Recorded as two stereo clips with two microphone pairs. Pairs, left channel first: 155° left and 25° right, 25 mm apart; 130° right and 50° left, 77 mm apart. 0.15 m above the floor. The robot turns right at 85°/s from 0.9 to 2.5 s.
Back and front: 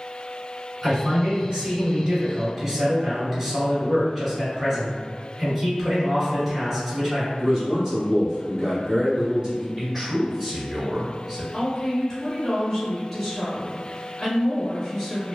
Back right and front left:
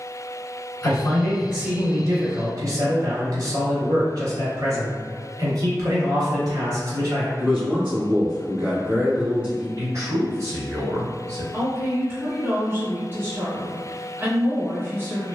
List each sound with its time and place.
0.8 s a man speaking: 75° right, 1.4 m; by 7.3 s 60° left, 1.4 m
7.4 s a man speaking: 15° right, 1.6 m
9.8 s a man speaking: 70° left, 1.4 m
11.5 s a woman speaking: 80° left, 1.8 m